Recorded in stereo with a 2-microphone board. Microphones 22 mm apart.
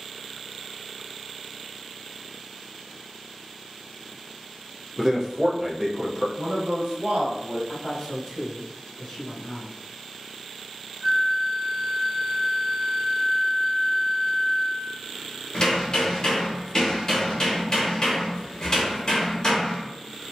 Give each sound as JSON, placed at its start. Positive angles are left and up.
{"t": 5.0, "sound": "a man speaking", "side_deg": -20, "distance_m": 0.7}
{"t": 6.4, "sound": "a man speaking", "side_deg": -75, "distance_m": 1.1}
{"t": 7.7, "sound": "a man speaking", "side_deg": 30, "distance_m": 1.3}
{"t": 11.0, "sound": "a flute", "side_deg": 20, "distance_m": 1.2}
{"t": 15.5, "sound": "hammering", "side_deg": 35, "distance_m": 1.0}